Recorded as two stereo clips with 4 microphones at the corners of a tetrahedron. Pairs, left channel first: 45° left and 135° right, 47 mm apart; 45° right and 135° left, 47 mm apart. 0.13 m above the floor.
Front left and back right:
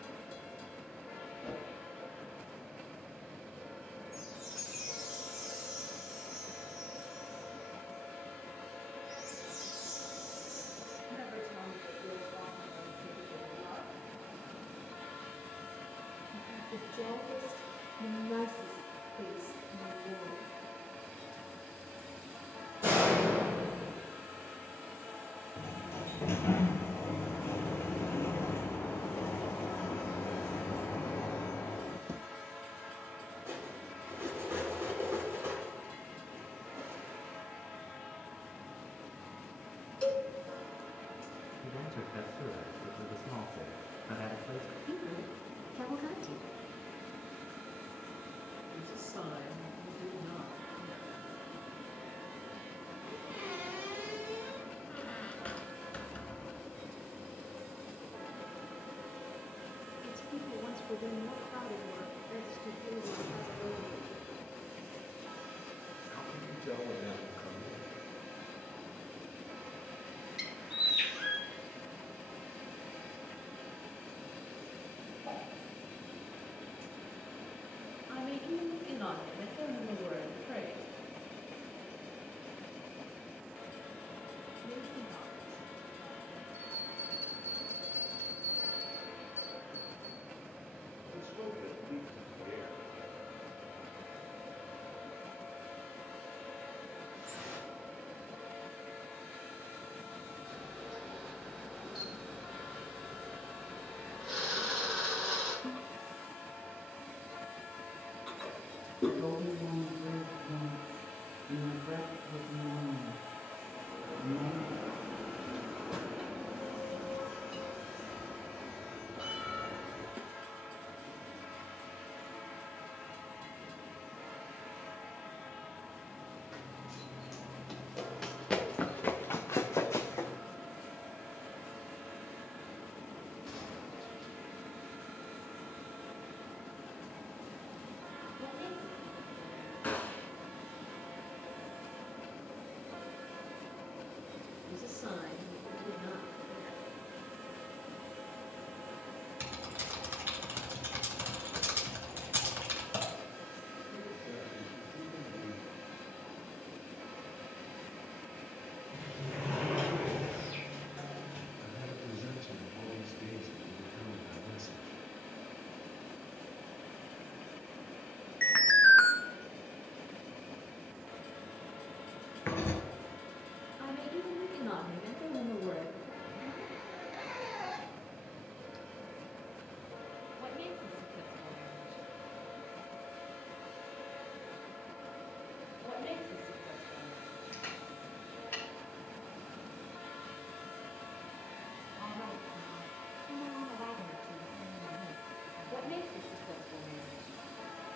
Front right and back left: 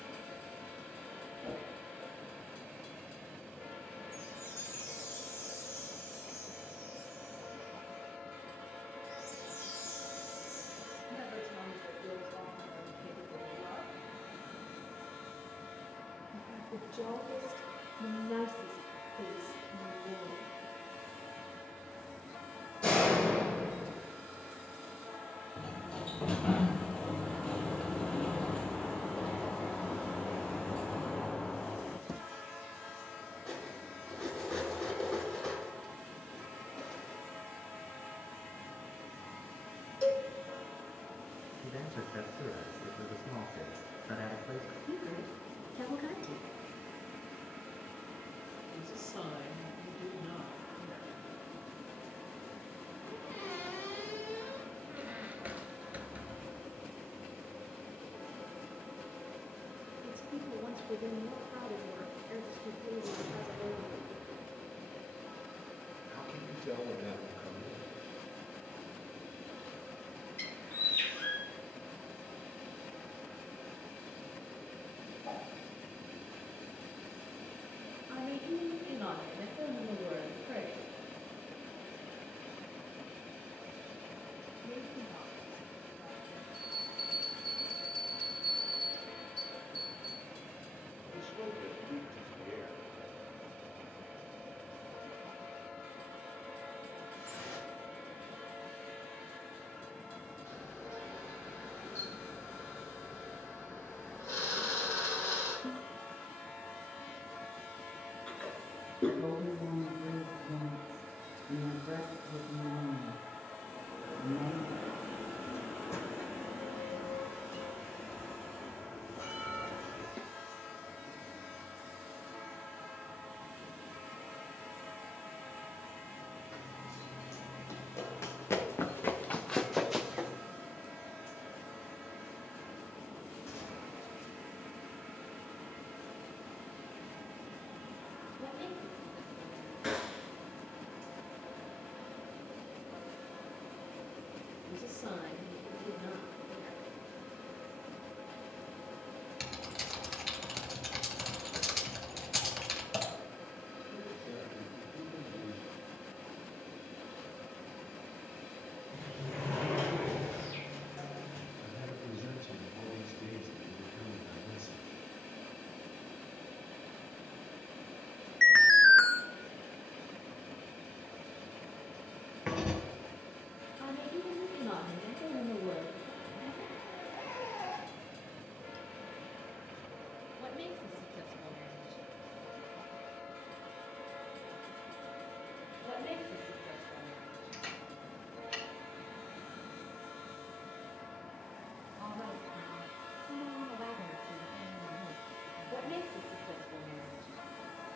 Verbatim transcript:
Never tell me that you're wrong or incapable. You are. You have the jolliest, the nicest face in the world. He then took Vesperatus, which was a small fish, but at a place... Ingrid, Cavalcanti. It's a sign that you do not care. Its people once would have been more proud of you compared to stupidity and Babylonia. How can you tell when that will come? I may ease in on him if only when we're in praise. Raise the odds. Just hope that we compare. Golden One breathed once, and their breath was mine. Now... What makes this successful marriage? It is a sign that you did not care. Pray, sir, did you even read? I've had a presentiment all these days that you would come with that message. I may ease in on him and throw him a word. What makes a successful marriage? What makes a successful marriage? All right, Colonel. Send along a wagon or two to bring them the meat. What makes a successful marriage?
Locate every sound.
1.4 s a whoosh: 110° left, 2.5 m
4.1 s a chime: 55° right, 2.5 m
11.1 s a woman speaking: 95° right, 2.5 m
16.3 s a woman speaking: 15° left, 3.5 m
22.8 s a door slam: 105° right, 4 m
25.6 s a sliding door: 20° left, 0.5 m
32.1 s a thud: 125° right, 0.8 m
33.5 s cutlery clinking: 110° right, 3 m
40.0 s a cowbell: 5° right, 1.9 m
41.6 s a man speaking: 10° right, 1.1 m
44.9 s a woman speaking: 85° right, 1.4 m
48.7 s a woman speaking: 120° right, 2.5 m
53.0 s a squeak: 90° right, 1.7 m
54.9 s a squeak: 95° left, 0.8 m
60.0 s a woman speaking: 100° left, 1.5 m
63.0 s an explosion: 45° left, 2 m
66.1 s a man speaking: 20° left, 2.5 m
70.4 s a bird: 60° right, 2.5 m
75.2 s a whoosh: 50° right, 2.5 m
78.1 s a woman speaking: 150° left, 2.5 m
84.6 s a woman speaking: 25° right, 2.5 m
86.5 s a bell: 10° left, 3 m
91.0 s a man speaking: 125° right, 2 m
97.1 s dripping: 60° right, 3.5 m
100.4 s a camera shutter: 50° right, 4.5 m
105.6 s a toilet flushing: 35° right, 1.4 m
109.1 s a woman speaking: 140° right, 1.5 m
113.7 s a bell: 60° right, 1.7 m
120.2 s a snare drum: 105° right, 0.8 m
126.5 s running footsteps: 55° right, 3 m; by 130.3 s 65° left, 1.2 m
133.4 s a gunshot: 40° right, 2.5 m
138.4 s a woman speaking: 110° right, 2.5 m
139.8 s a gunshot: 60° left, 1.0 m
144.7 s a woman speaking: 70° right, 3 m
149.4 s typing on a keyboard: 135° right, 1.4 m
153.9 s a man speaking: 65° right, 4 m
158.9 s a sliding door: 70° right, 4.5 m
161.6 s a man speaking: 30° right, 3.5 m
168.4 s an alarm: 20° left, 0.8 m
172.5 s writing: 60° left, 1.1 m
173.8 s a woman speaking: 40° right, 3 m
176.2 s a zipper: 55° right, 0.7 m
180.4 s a woman speaking: 135° right, 1.5 m
185.8 s a woman speaking: 15° right, 3 m
187.5 s a camera shutter: 15° left, 3 m
192.0 s a woman speaking: 130° left, 1.4 m
195.7 s a woman speaking: 10° right, 3 m